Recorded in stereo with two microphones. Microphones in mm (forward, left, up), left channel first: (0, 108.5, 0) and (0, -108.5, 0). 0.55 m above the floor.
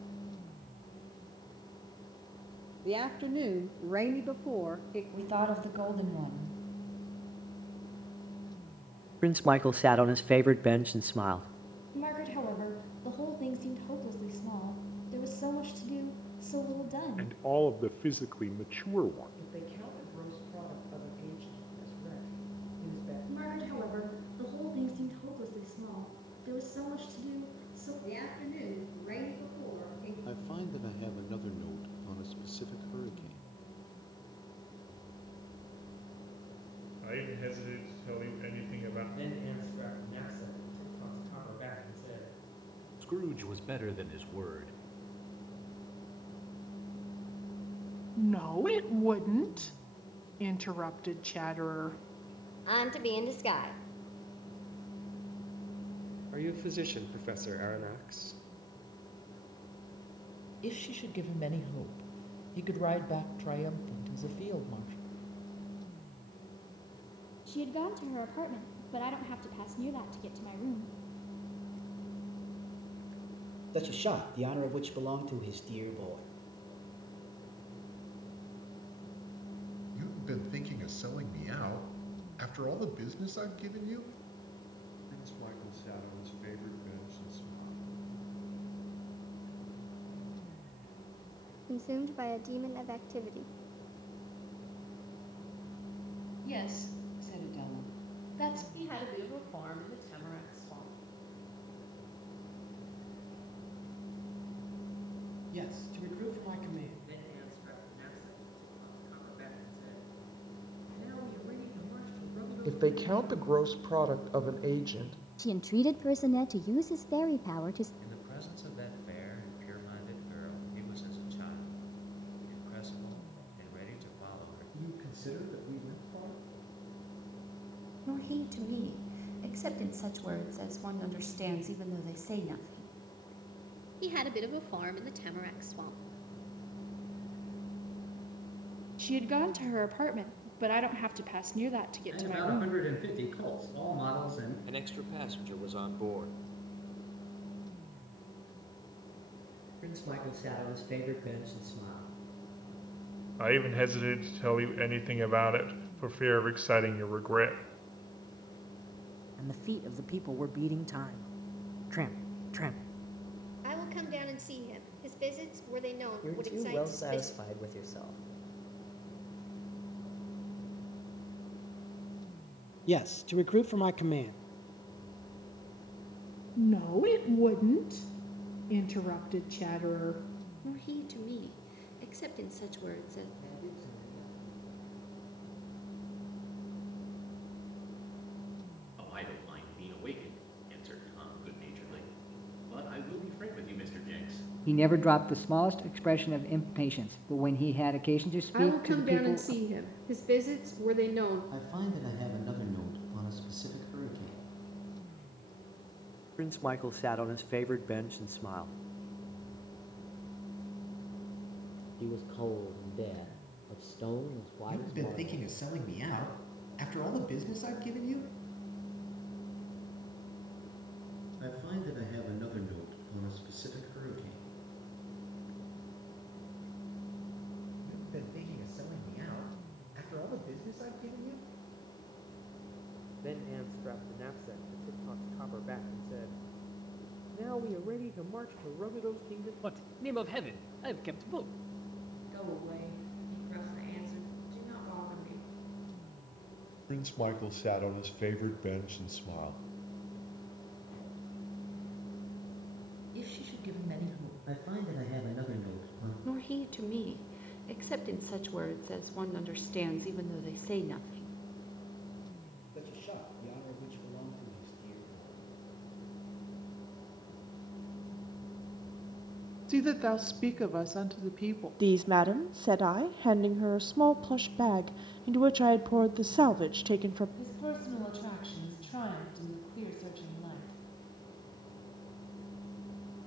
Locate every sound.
2.8 s a woman speaking: 25° right (ahead or behind), 1.5 m; by 5.0 s 5° left (ahead or behind), 1.4 m
5.1 s a woman speaking: 30° right (ahead or behind), 3 m
9.2 s a man speaking: 5° right (ahead or behind), 0.7 m
11.9 s a woman speaking: 40° left (ahead or behind), 3.5 m
17.2 s a man speaking: 10° left (ahead or behind), 1.0 m
19.4 s a woman speaking: 10° right (ahead or behind), 10 m
23.3 s a woman speaking: 80° right, 9 m
28.0 s a woman speaking: 60° left (ahead or behind), 5 m
30.2 s a man speaking: 30° left (ahead or behind), 1.5 m
37.0 s a man speaking: 60° right (ahead or behind), 3 m
39.1 s a man speaking: 35° left (ahead or behind), 8.5 m
43.0 s a man speaking: 10° right (ahead or behind), 1.8 m
48.2 s a woman speaking: 5° left (ahead or behind), 1.2 m
52.7 s a woman speaking: 30° left (ahead or behind), 1.8 m
56.3 s a man speaking: 45° right (ahead or behind), 1.7 m
60.6 s a woman speaking: 40° left (ahead or behind), 2 m
67.5 s a woman speaking: 30° left (ahead or behind), 1.4 m
73.7 s a man speaking: 30° right (ahead or behind), 2.5 m
80.0 s a man speaking: 70° right (ahead or behind), 2.5 m
85.1 s a man speaking: 60° left (ahead or behind), 3.5 m
91.7 s a woman speaking: 15° right (ahead or behind), 0.9 m
96.5 s a woman speaking: 45° left (ahead or behind), 4.5 m
98.7 s a woman speaking: 10° left (ahead or behind), 3.5 m
105.5 s a man speaking: 45° right (ahead or behind), 4.5 m
107.1 s a man speaking: 65° right (ahead or behind), 6.5 m
112.7 s a woman speaking: 20° right (ahead or behind), 1.8 m
115.4 s a woman speaking: 15° left (ahead or behind), 0.7 m
118.0 s a man speaking: 65° left (ahead or behind), 3.5 m
124.7 s a man speaking: 70° right (ahead or behind), 4 m
128.1 s a woman speaking: 15° right (ahead or behind), 3 m
134.0 s a woman speaking: 45° right (ahead or behind), 1.4 m
139.0 s a woman speaking: 40° right (ahead or behind), 1.3 m
142.1 s a man speaking: 80° left, 7 m
144.7 s a man speaking: 30° right (ahead or behind), 1.9 m
149.8 s a man speaking: 50° right (ahead or behind), 8 m
153.4 s a man speaking: 5° right (ahead or behind), 1.8 m
159.4 s a man speaking: 15° right (ahead or behind), 0.8 m
163.6 s a woman speaking: 40° right (ahead or behind), 2 m
166.2 s a man speaking: 15° left (ahead or behind), 2.5 m
172.9 s a man speaking: 35° left (ahead or behind), 0.7 m
176.6 s a woman speaking: 50° left (ahead or behind), 1.1 m
180.6 s a woman speaking: 55° left (ahead or behind), 2 m
183.4 s a man speaking: 55° left (ahead or behind), 6 m
189.0 s a man speaking: 5° right (ahead or behind), 9.5 m
194.7 s a man speaking: 10° left (ahead or behind), 0.9 m
198.5 s a woman speaking: 55° right (ahead or behind), 1.3 m
201.5 s a man speaking: 20° right (ahead or behind), 5.5 m
206.4 s a man speaking: 10° left (ahead or behind), 1.0 m
212.0 s a man speaking: 30° left (ahead or behind), 1.5 m
214.7 s a man speaking: 40° left (ahead or behind), 4.5 m
221.4 s a man speaking: 65° right (ahead or behind), 8 m
227.8 s a man speaking: 60° right (ahead or behind), 3 m
233.2 s a man speaking: 10° right (ahead or behind), 1.1 m
239.6 s a man speaking: centre (ahead or behind), 0.8 m
242.3 s a woman speaking: 60° right (ahead or behind), 8.5 m
246.9 s a man speaking: 40° left (ahead or behind), 2 m
253.2 s a woman speaking: 60° right (ahead or behind), 4 m
254.5 s a man speaking: 70° right (ahead or behind), 4 m
256.2 s a woman speaking: 10° left (ahead or behind), 2.0 m
262.8 s a man speaking: 40° left (ahead or behind), 3 m
269.7 s a woman speaking: 5° right (ahead or behind), 1.4 m
271.8 s a woman speaking: 20° right (ahead or behind), 0.7 m
277.4 s a woman speaking: 25° left (ahead or behind), 3.5 m